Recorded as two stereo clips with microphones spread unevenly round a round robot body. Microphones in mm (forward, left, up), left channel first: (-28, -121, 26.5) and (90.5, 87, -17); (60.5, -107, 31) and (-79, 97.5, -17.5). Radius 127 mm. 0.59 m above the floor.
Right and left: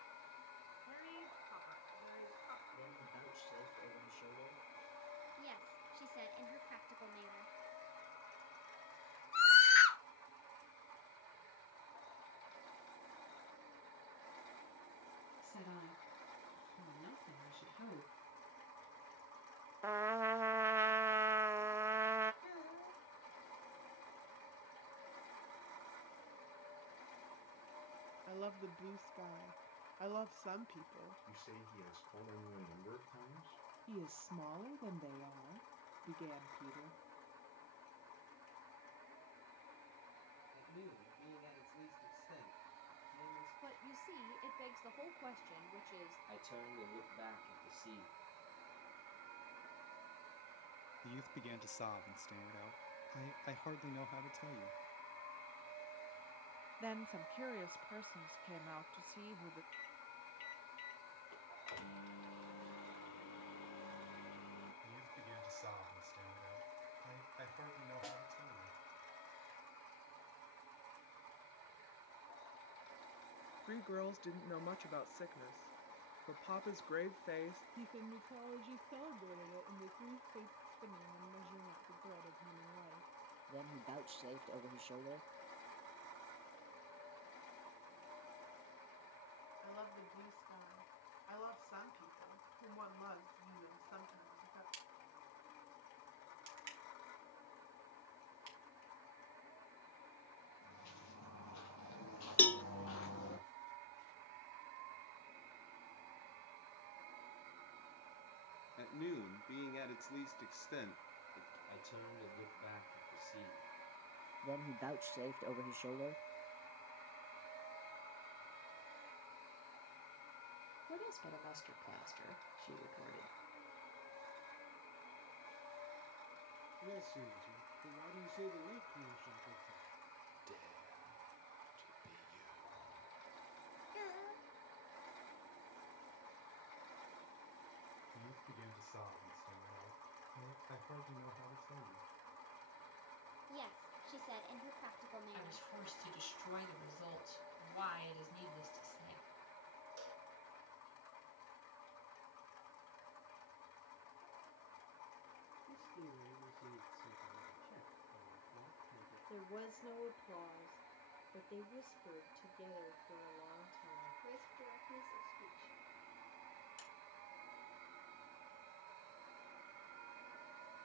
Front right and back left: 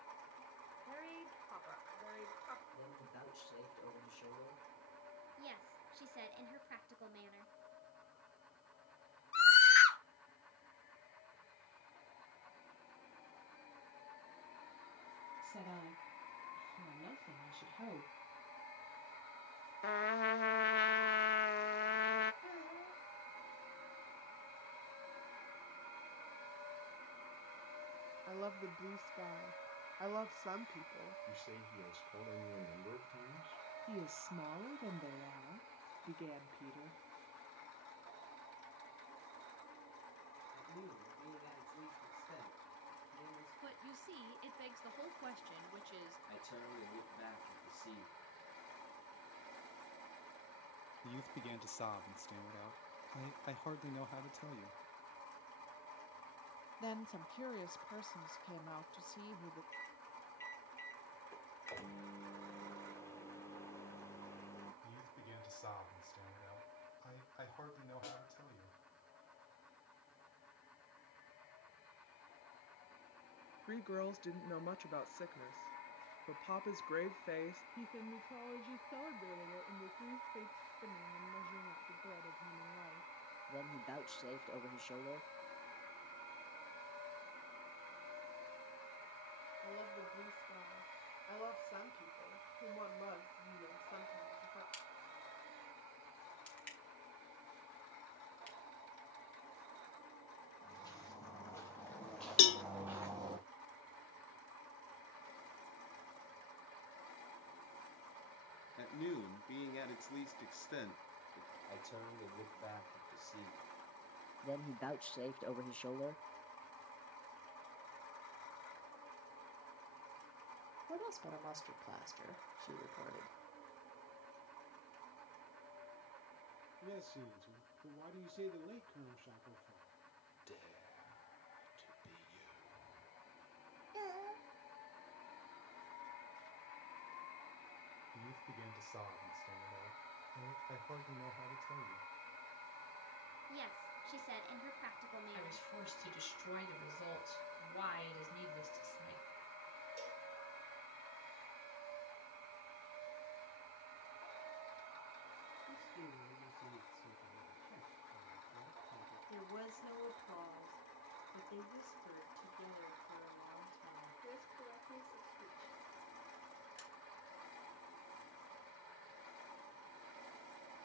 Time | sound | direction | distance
0.9 | a woman speaking | 160° right | 1.9 m
2.7 | a man speaking | 85° right | 2.5 m
5.4 | a woman speaking | 95° left | 1.6 m
9.3 | a scream | 90° right | 1.9 m
15.4 | a woman speaking | 165° right | 3 m
19.8 | a trumpet | 5° right | 0.6 m
22.4 | a child speaking | 115° right | 4 m
28.3 | a woman speaking | 70° left | 0.7 m
31.3 | a man speaking | 175° right | 2 m
33.9 | a woman speaking | 95° left | 1.0 m
40.5 | a man speaking | 110° right | 3.5 m
43.6 | a woman speaking | 130° left | 1.2 m
46.3 | a man speaking | 10° right | 4 m
51.0 | a man speaking | 105° right | 0.6 m
56.8 | a woman speaking | 15° left | 0.6 m
59.7 | a microwave | 140° right | 1.1 m
64.8 | a man speaking | 20° left | 5 m
68.0 | a snare drum | 30° right | 3 m
73.7 | a woman speaking | 95° right | 0.7 m
77.8 | a woman speaking | 40° left | 0.7 m
83.5 | a man speaking | 45° left | 0.6 m
89.6 | a woman speaking | 125° right | 3 m
94.7 | a crack | 30° left | 4 m
100.6 | footsteps | 125° right | 5.5 m
102.4 | a cowbell | 45° right | 0.5 m
108.8 | a man speaking | 85° right | 1.3 m
111.7 | a man speaking | 135° right | 3.5 m
114.4 | a man speaking | 50° left | 0.6 m
120.9 | a woman speaking | 175° right | 1.7 m
126.8 | a man speaking | 90° left | 1.5 m
130.5 | whispering | 15° left | 1.7 m
133.9 | a child speaking | 165° right | 1.2 m
138.1 | a man speaking | 165° right | 1.9 m
143.5 | a woman speaking | 120° left | 1.8 m
145.3 | a woman speaking | 105° right | 7 m
150.0 | a cowbell | 65° left | 3.5 m
155.7 | a man speaking | 95° right | 3.5 m
159.3 | a woman speaking | 50° right | 1.6 m
164.2 | a woman speaking | 20° left | 2.5 m
166.8 | tapping | 105° right | 7 m